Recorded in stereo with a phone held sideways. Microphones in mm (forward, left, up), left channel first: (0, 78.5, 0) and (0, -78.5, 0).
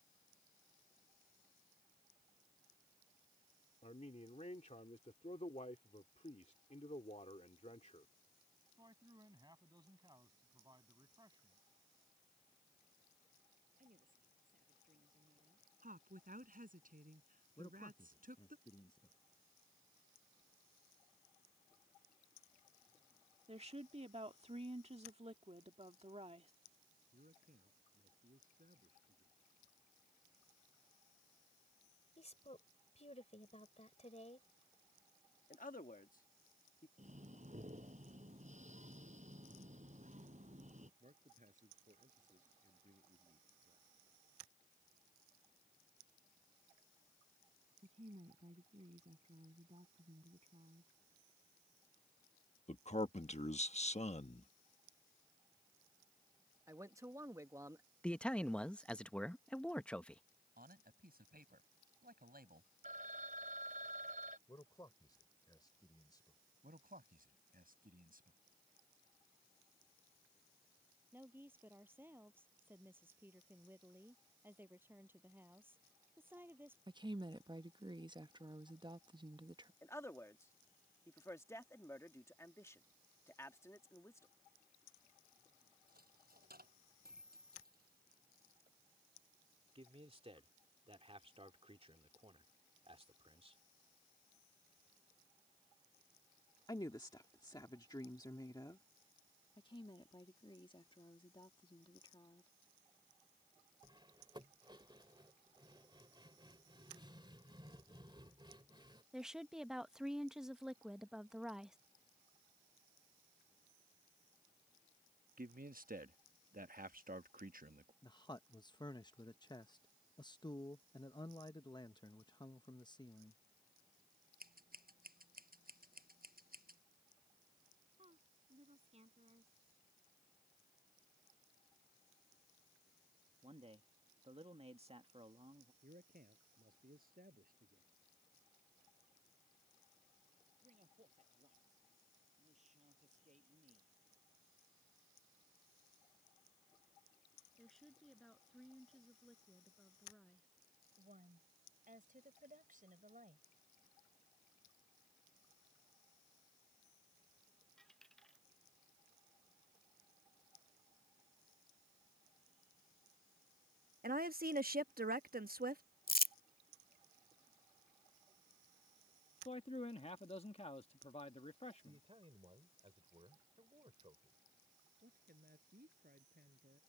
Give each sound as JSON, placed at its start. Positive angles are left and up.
{"t": 3.8, "sound": "a man speaking", "side_deg": 50}
{"t": 8.8, "sound": "a man speaking", "side_deg": -25}
{"t": 13.8, "sound": "a woman speaking", "side_deg": -60}
{"t": 15.8, "sound": "a woman speaking", "side_deg": -60}
{"t": 17.6, "sound": "a man speaking", "side_deg": 30}
{"t": 23.5, "sound": "a woman speaking", "side_deg": -40}
{"t": 27.1, "sound": "a man speaking", "side_deg": -60}
{"t": 32.2, "sound": "a woman speaking", "side_deg": 45}
{"t": 35.5, "sound": "a man speaking", "side_deg": 60}
{"t": 37.0, "sound": "breathing", "side_deg": -50}
{"t": 41.0, "sound": "a man speaking", "side_deg": -50}
{"t": 47.8, "sound": "a woman speaking", "side_deg": -45}
{"t": 52.7, "sound": "a man speaking", "side_deg": 45}
{"t": 56.7, "sound": "a man speaking", "side_deg": -20}
{"t": 58.0, "sound": "a man speaking", "side_deg": 5}
{"t": 60.6, "sound": "a man speaking", "side_deg": -70}
{"t": 62.8, "sound": "a phone ringing", "side_deg": -55}
{"t": 64.5, "sound": "a man speaking", "side_deg": 25}
{"t": 66.6, "sound": "a man speaking", "side_deg": -65}
{"t": 71.1, "sound": "a woman speaking", "side_deg": -15}
{"t": 76.9, "sound": "a woman speaking", "side_deg": -30}
{"t": 79.8, "sound": "a man speaking", "side_deg": 15}
{"t": 85.9, "sound": "a dropped coin", "side_deg": -75}
{"t": 89.8, "sound": "a man speaking", "side_deg": -40}
{"t": 96.7, "sound": "a woman speaking", "side_deg": 25}
{"t": 99.6, "sound": "a woman speaking", "side_deg": 30}
{"t": 103.8, "sound": "cutlery clinking", "side_deg": -30}
{"t": 109.1, "sound": "a woman speaking", "side_deg": -5}
{"t": 115.4, "sound": "a man speaking", "side_deg": -65}
{"t": 118.0, "sound": "a man speaking", "side_deg": 25}
{"t": 124.4, "sound": "scissors", "side_deg": -70}
{"t": 128.0, "sound": "a woman speaking", "side_deg": -45}
{"t": 133.4, "sound": "a man speaking", "side_deg": -40}
{"t": 135.8, "sound": "a man speaking", "side_deg": -65}
{"t": 140.6, "sound": "a man speaking", "side_deg": -50}
{"t": 147.6, "sound": "a woman speaking", "side_deg": 5}
{"t": 151.0, "sound": "a woman speaking", "side_deg": -60}
{"t": 157.8, "sound": "a dropped coin", "side_deg": 5}
{"t": 164.0, "sound": "a woman speaking", "side_deg": -70}
{"t": 166.1, "sound": "crumpling", "side_deg": 70}
{"t": 169.4, "sound": "a man speaking", "side_deg": 40}
{"t": 171.8, "sound": "a man speaking", "side_deg": -35}
{"t": 175.0, "sound": "a woman speaking", "side_deg": -70}